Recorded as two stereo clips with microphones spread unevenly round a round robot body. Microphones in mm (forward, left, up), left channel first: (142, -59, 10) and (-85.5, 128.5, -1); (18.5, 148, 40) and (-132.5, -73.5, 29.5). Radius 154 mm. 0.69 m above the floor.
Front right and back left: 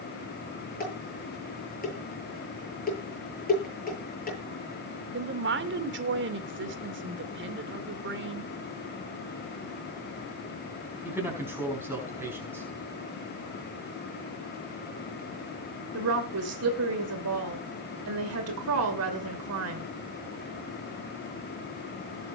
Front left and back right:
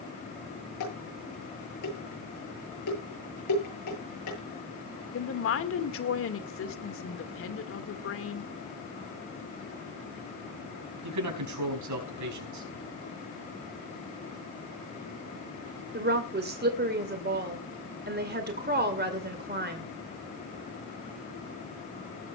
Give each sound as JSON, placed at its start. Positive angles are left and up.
{"t": 0.8, "sound": "dishes clattering", "azimuth_deg": 20, "distance_m": 9.5}
{"t": 5.1, "sound": "a woman speaking", "azimuth_deg": 90, "distance_m": 2.5}
{"t": 11.0, "sound": "a man speaking", "azimuth_deg": -135, "distance_m": 5.0}
{"t": 15.9, "sound": "a woman speaking", "azimuth_deg": -175, "distance_m": 2.5}